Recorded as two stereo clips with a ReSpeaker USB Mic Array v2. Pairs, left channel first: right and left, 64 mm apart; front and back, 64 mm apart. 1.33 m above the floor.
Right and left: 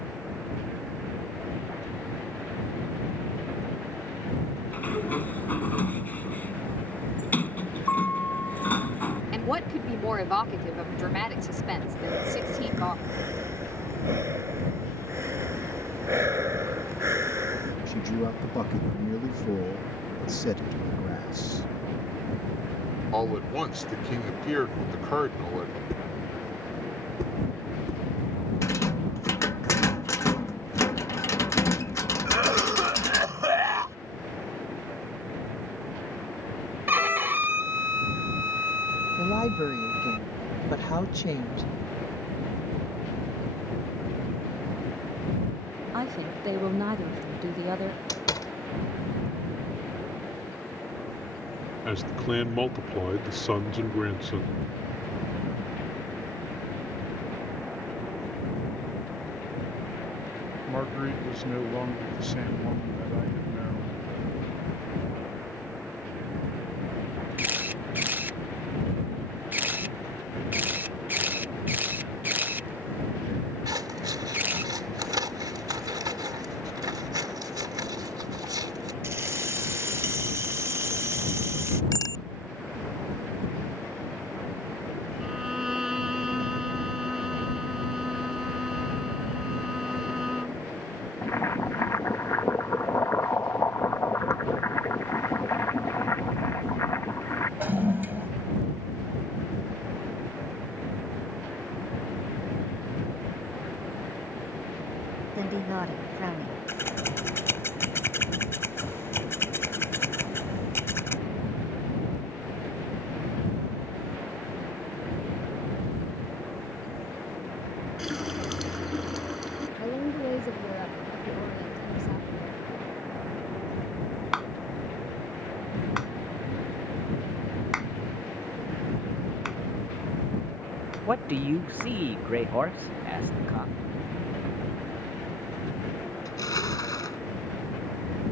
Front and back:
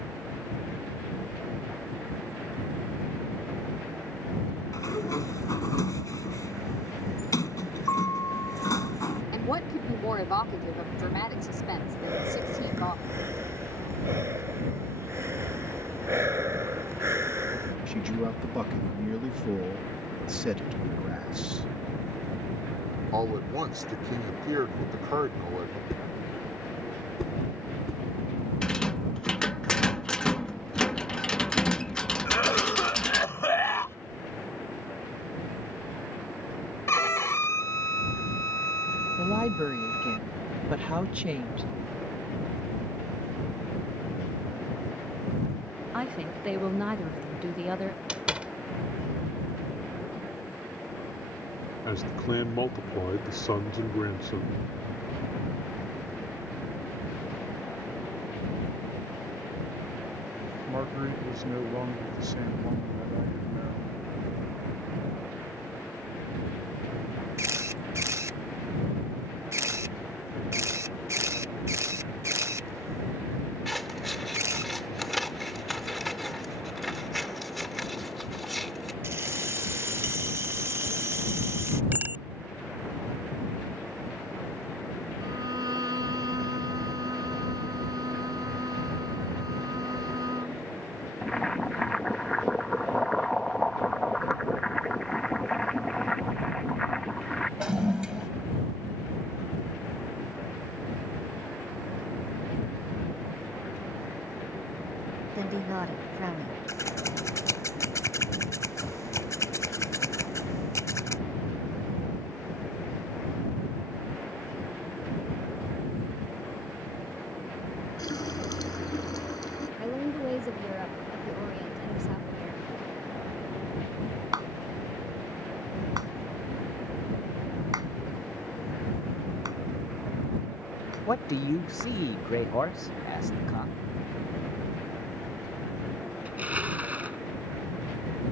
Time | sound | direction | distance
4.7 | a sliding door | 30° right | ?
9.3 | a woman speaking | 5° right | ?
11.9 | breathing | 135° left | ?
17.9 | a man speaking | 105° right | ?
23.1 | a man speaking | 175° right | ?
25.9 | a whoosh | 85° left | ?
28.6 | a rattle | 75° right | ?
32.2 | a cough | 50° left | ?
36.9 | a violin | 35° left | ?
39.2 | a woman speaking | 110° right | ?
45.9 | a woman speaking | 110° left | ?
48.1 | a door slam | 105° right | ?
51.9 | a man speaking | straight ahead | ?
60.7 | a man speaking | 175° right | ?
67.4 | a camera shutter | 145° left | ?
73.7 | scissors | 90° left | ?
79.0 | keys jangling | 135° left | ?
81.9 | a bicycle bell | 115° right | ?
85.2 | a violin | 170° left | ?
91.2 | boiling | 80° right | ?
97.6 | a toilet flushing | 115° left | ?
105.3 | a woman speaking | 140° left | ?
106.7 | scissors | 40° right | ?
118.0 | a running tap | 5° left | ?
119.8 | a woman speaking | 95° right | ?
124.3 | a clap | 170° left | ?
131.1 | a man speaking | 30° left | ?
136.2 | crushing | 115° right | ?